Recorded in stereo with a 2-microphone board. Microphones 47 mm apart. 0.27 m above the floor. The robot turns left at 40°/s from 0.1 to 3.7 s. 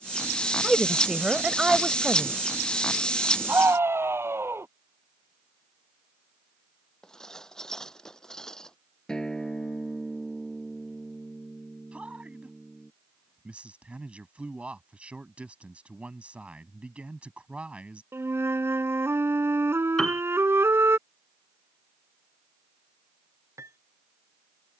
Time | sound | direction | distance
0.6 | a woman speaking | 5° right (ahead or behind) | ?
3.5 | a scream | 50° right (ahead or behind) | ?
7.0 | dishes clattering | 10° left (ahead or behind) | ?
9.1 | a guitar | 15° left (ahead or behind) | ?
11.9 | a man speaking | 30° right (ahead or behind) | ?
18.1 | a flute | 60° right (ahead or behind) | ?
20.0 | a piano | 10° left (ahead or behind) | ?
23.6 | cutlery clinking | 80° right | ?